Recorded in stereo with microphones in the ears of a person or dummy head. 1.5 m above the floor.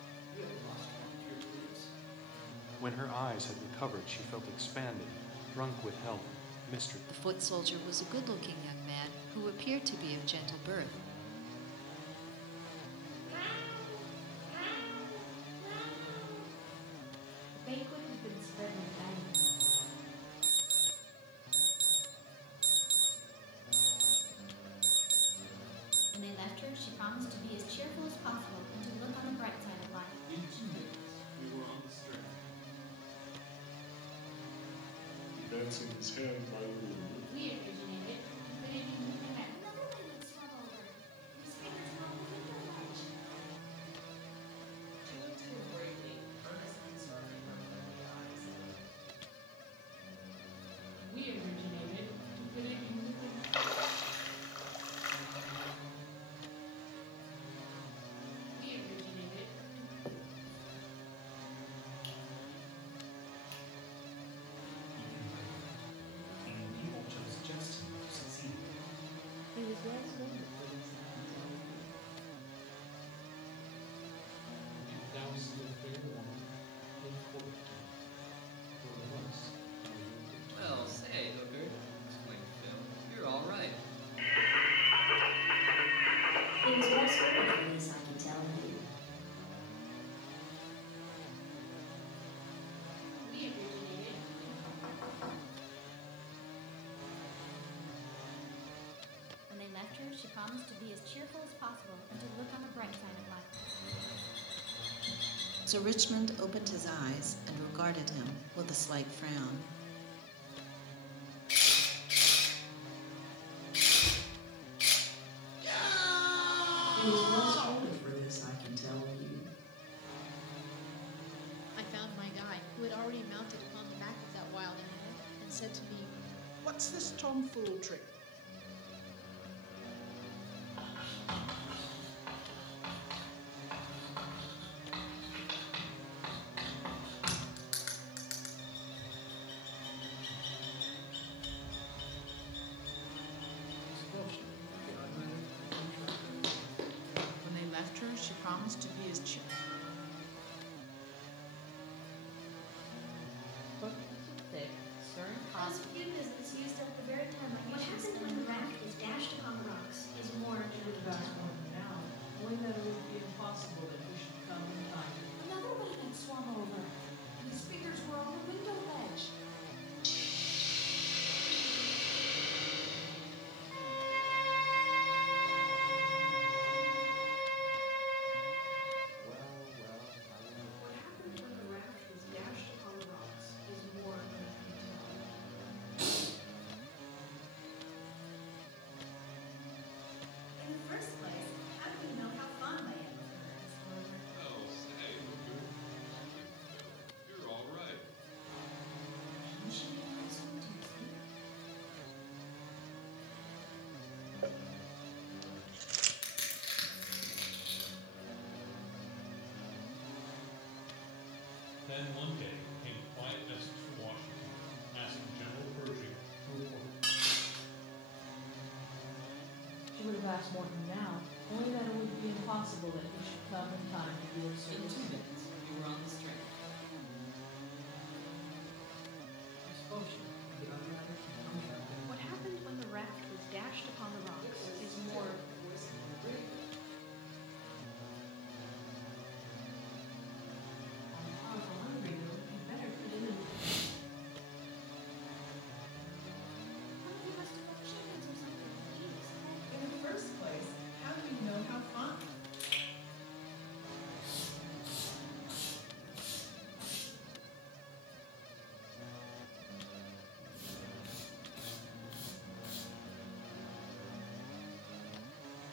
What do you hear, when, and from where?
0.3 s a man speaking: 85° left, 3.5 m
2.8 s a man speaking: 5° left (ahead or behind), 0.6 m
7.1 s a woman speaking: 75° right (ahead or behind), 0.5 m
13.2 s a cat meowing: 30° right (ahead or behind), 1.2 m
17.6 s a woman speaking: 5° left (ahead or behind), 1.6 m
19.3 s an alarm: 5° right (ahead or behind), 0.6 m
26.1 s a woman speaking: 40° left (ahead or behind), 1.5 m
30.3 s a man speaking: 60° right (ahead or behind), 1.2 m
35.4 s a man speaking: 80° left, 1.9 m
37.3 s a woman speaking: 15° right (ahead or behind), 2.5 m
39.5 s a woman speaking: 40° right (ahead or behind), 4 m
45.0 s a woman speaking: 60° right (ahead or behind), 4 m
51.1 s a woman speaking: 20° right (ahead or behind), 3.5 m
53.4 s a splash: 20° left (ahead or behind), 0.9 m
58.5 s a woman speaking: 85° left, 4 m
60.0 s a finger snap: 20° left (ahead or behind), 1.0 m
65.0 s a man speaking: 35° left (ahead or behind), 2.5 m
69.5 s a woman speaking: 45° right (ahead or behind), 0.5 m
74.9 s a man speaking: 10° left (ahead or behind), 2.0 m
80.5 s a man speaking: 55° right (ahead or behind), 1.1 m
84.2 s singing: 65° left (ahead or behind), 1.9 m
86.6 s a woman speaking: 80° left, 4.5 m
93.2 s a woman speaking: 35° right (ahead or behind), 5.5 m
94.6 s knocking: 75° left (ahead or behind), 3.5 m
99.5 s a woman speaking: 30° right (ahead or behind), 0.8 m
103.5 s a bird: 60° left (ahead or behind), 3 m
105.7 s a woman speaking: 85° right, 0.7 m
111.5 s a camera shutter: 70° left (ahead or behind), 4 m
114.0 s tearing paper: 30° left (ahead or behind), 1.5 m
115.6 s a scream: 25° left (ahead or behind), 1.7 m
117.0 s a woman speaking: 90° left, 5 m
121.8 s a woman speaking: 65° left (ahead or behind), 0.8 m
126.6 s a woman speaking: 60° right (ahead or behind), 0.7 m
130.8 s writing: 10° right (ahead or behind), 2.5 m
137.3 s cutlery clinking: 40° left (ahead or behind), 0.8 m
138.6 s a bird: 90° left, 5.5 m
143.8 s a man speaking: 55° left (ahead or behind), 1.7 m
145.7 s running footsteps: 5° right (ahead or behind), 1.8 m; by 147.3 s 25° right (ahead or behind), 1.6 m
147.4 s a woman speaking: 65° right (ahead or behind), 0.7 m
149.5 s dishes clattering: 40° right (ahead or behind), 5 m
153.8 s a woman speaking: 10° right (ahead or behind), 1.1 m
155.6 s a woman speaking: 70° right (ahead or behind), 2 m
157.7 s a woman speaking: 80° left, 3.5 m
160.7 s a woman speaking: 65° left (ahead or behind), 1.6 m
165.4 s a woman speaking: 25° left (ahead or behind), 1.9 m
170.0 s a hiss: 60° left (ahead or behind), 5.5 m
173.7 s a violin: 5° left (ahead or behind), 1.1 m
179.2 s a man speaking: 20° right (ahead or behind), 1.3 m
180.8 s a woman speaking: 55° left (ahead or behind), 2.5 m
186.0 s breathing: 30° right (ahead or behind), 1.6 m
190.6 s a woman speaking: 85° left, 4 m
194.3 s a man speaking: 65° left (ahead or behind), 1.5 m
199.4 s a woman speaking: 65° right (ahead or behind), 3 m
204.4 s crumpling: 65° right (ahead or behind), 0.5 m
206.2 s a crack: 30° left (ahead or behind), 1.8 m
211.9 s a man speaking: 35° left (ahead or behind), 1.3 m
217.0 s dishes clattering: 5° right (ahead or behind), 1.3 m
219.9 s a woman speaking: 25° left (ahead or behind), 1.0 m
224.7 s a man speaking: 35° right (ahead or behind), 1.7 m
229.6 s a man speaking: 20° right (ahead or behind), 3 m
232.1 s a woman speaking: 10° right (ahead or behind), 1.4 m
234.4 s a woman speaking: 70° right (ahead or behind), 4 m
241.1 s a woman speaking: 65° left (ahead or behind), 5.5 m
243.5 s a whoosh: centre (ahead or behind), 1.0 m
247.0 s a woman speaking: 80° right, 0.6 m
249.7 s a woman speaking: 65° left (ahead or behind), 3 m
252.2 s a pop: 80° left, 5.5 m
254.1 s footsteps: 50° left (ahead or behind), 3.5 m; by 257.4 s 40° left (ahead or behind), 2 m
260.4 s footsteps: 10° right (ahead or behind), 1.6 m; by 263.1 s 30° left (ahead or behind), 2 m